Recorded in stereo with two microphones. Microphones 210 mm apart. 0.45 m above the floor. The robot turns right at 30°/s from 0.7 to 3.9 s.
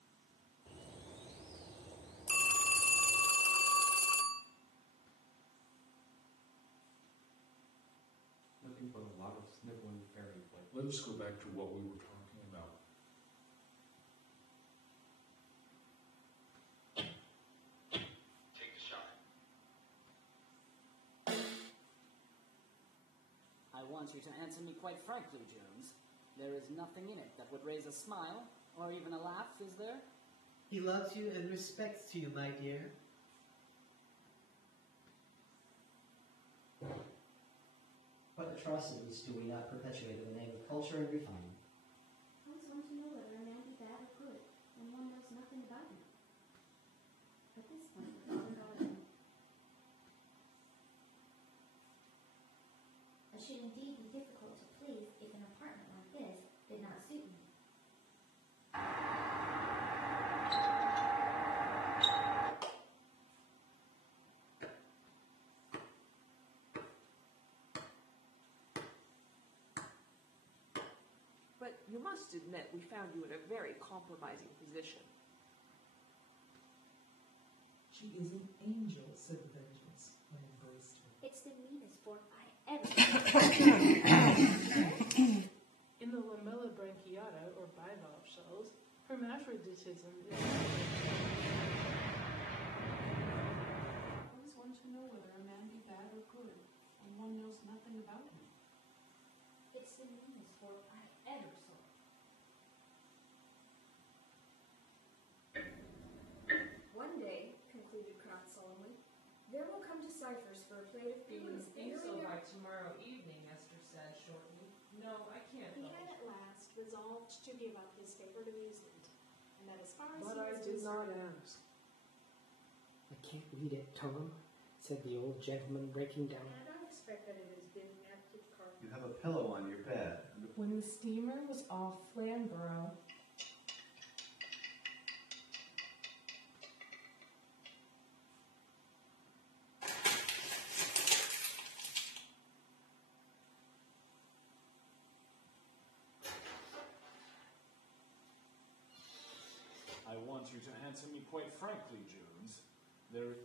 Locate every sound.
0.7 s a bird: 50° left, 1.8 m; by 3.3 s 125° left, 1.8 m
2.3 s a phone ringing: 85° left, 0.5 m; by 4.4 s 135° left, 0.5 m
8.6 s a man speaking: 45° left (ahead or behind), 3.5 m
10.7 s a man speaking: 35° left (ahead or behind), 4.5 m
17.0 s a whoosh: 25° right (ahead or behind), 1.2 m
18.5 s a man speaking: 30° left (ahead or behind), 2 m
21.3 s a snare drum: 70° right (ahead or behind), 0.5 m
23.7 s a man speaking: 20° right (ahead or behind), 0.8 m
30.7 s a man speaking: 70° left (ahead or behind), 1.9 m
36.8 s a thud: 25° left (ahead or behind), 3.5 m
38.4 s a man speaking: 40° left (ahead or behind), 5 m
42.5 s a woman speaking: 55° left (ahead or behind), 2.5 m
48.0 s a whoosh: 85° right, 0.9 m
53.3 s a woman speaking: 60° left (ahead or behind), 4 m
58.7 s a doorbell: 5° right (ahead or behind), 2.0 m
62.6 s a clap: 20° left (ahead or behind), 2.5 m
64.6 s chopping: 55° left (ahead or behind), 1.5 m
71.6 s a woman speaking: 10° right (ahead or behind), 0.8 m
77.9 s a woman speaking: 30° left (ahead or behind), 5 m
81.2 s a woman speaking: 10° left (ahead or behind), 1.0 m
82.8 s throat clearing: 40° left (ahead or behind), 0.6 m
86.0 s a woman speaking: 5° right (ahead or behind), 1.4 m
90.3 s an explosion: 40° left (ahead or behind), 4.5 m
94.3 s a woman speaking: 30° left (ahead or behind), 4 m
99.7 s a woman speaking: 65° left (ahead or behind), 2.5 m
105.5 s ticking: 70° left (ahead or behind), 2.0 m
106.9 s a woman speaking: 65° left (ahead or behind), 4 m
111.3 s a woman speaking: 70° left (ahead or behind), 5 m
115.8 s a woman speaking: 30° left (ahead or behind), 1.6 m
120.1 s a woman speaking: 25° right (ahead or behind), 2.0 m
123.1 s a man speaking: 25° left (ahead or behind), 0.8 m
126.4 s a woman speaking: 45° left (ahead or behind), 4.5 m
128.8 s a man speaking: 10° right (ahead or behind), 2.5 m
130.6 s a woman speaking: 20° left (ahead or behind), 1.9 m
133.1 s cutlery clinking: 35° left (ahead or behind), 1.4 m
139.8 s crumpling: 35° left (ahead or behind), 1.4 m
146.2 s a squeak: 75° left (ahead or behind), 5 m
150.1 s a man speaking: 20° left (ahead or behind), 2.5 m